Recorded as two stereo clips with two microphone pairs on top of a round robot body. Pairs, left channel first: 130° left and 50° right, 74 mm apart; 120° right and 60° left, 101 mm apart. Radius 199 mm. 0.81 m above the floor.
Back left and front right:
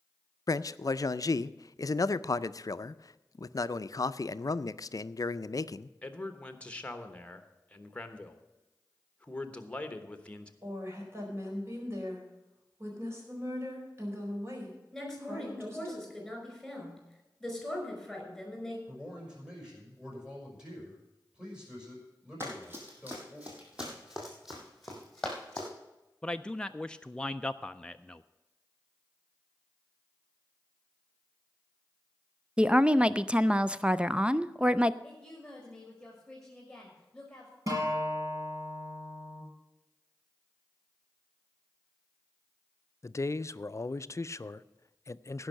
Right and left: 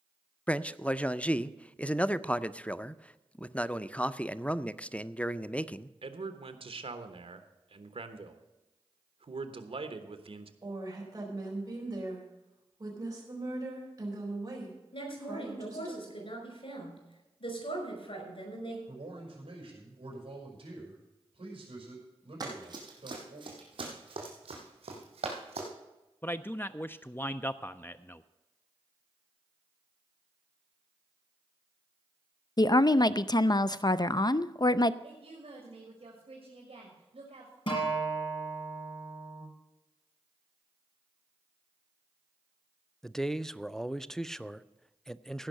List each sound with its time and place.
0.5 s a man speaking: 165° left, 0.5 m
6.0 s a man speaking: 55° left, 1.3 m
10.6 s a woman speaking: 5° left, 4.5 m
14.9 s a woman speaking: 140° right, 5.5 m
18.9 s a man speaking: 30° left, 6 m
22.4 s running footsteps: 10° left, 2 m; by 25.7 s 55° left, 2.5 m
26.2 s a man speaking: 150° right, 0.6 m
32.6 s a woman speaking: 115° right, 0.5 m
35.0 s a woman speaking: 45° left, 2.5 m
37.7 s a guitar: 90° right, 5 m
43.0 s a man speaking: 165° left, 0.6 m